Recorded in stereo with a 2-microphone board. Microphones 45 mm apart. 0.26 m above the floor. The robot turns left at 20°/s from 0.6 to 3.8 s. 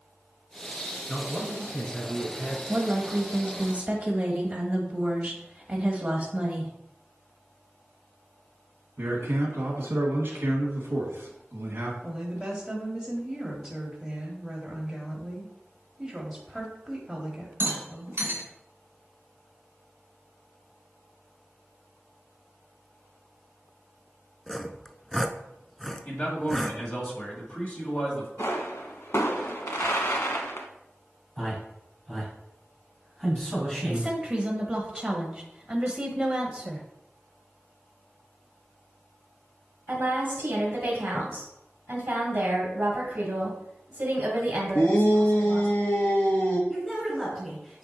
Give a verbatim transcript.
What likely has been speculating on the bourse and has lost money? We are camped opposite our lunch cairn of the fourth. Only half. Only the best of them is in here, observed Van, rather ungallantly. He draws perfectly elegant. In Babylonia, as elsewhere, the priests utilize the... I... I... I'm so ashamed. Sentries on the bluff challenged, and received no answer. At last he entered the bakehouse, and found there Robert Creedle, sitting over the embers. Ooh. You never loved me.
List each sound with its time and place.
1.1 s a man speaking: 5° left (ahead or behind), 3.5 m; by 2.6 s 30° left (ahead or behind), 3.5 m
2.7 s a woman speaking: 30° right (ahead or behind), 1.0 m
9.0 s a man speaking: 55° right (ahead or behind), 1.9 m
12.0 s a woman speaking: 15° right (ahead or behind), 1.3 m
17.6 s a rattle: 55° right (ahead or behind), 1.9 m
24.5 s sawing: 10° left (ahead or behind), 0.5 m
26.1 s a man speaking: 35° left (ahead or behind), 1.9 m
28.4 s a pop: 65° left (ahead or behind), 0.9 m
31.4 s a man speaking: 10° left (ahead or behind), 2.5 m
33.9 s a woman speaking: 25° right (ahead or behind), 0.9 m
39.9 s a woman speaking: 40° right (ahead or behind), 2.0 m
44.8 s a shout: 60° left (ahead or behind), 3 m
46.7 s a woman speaking: centre (ahead or behind), 3 m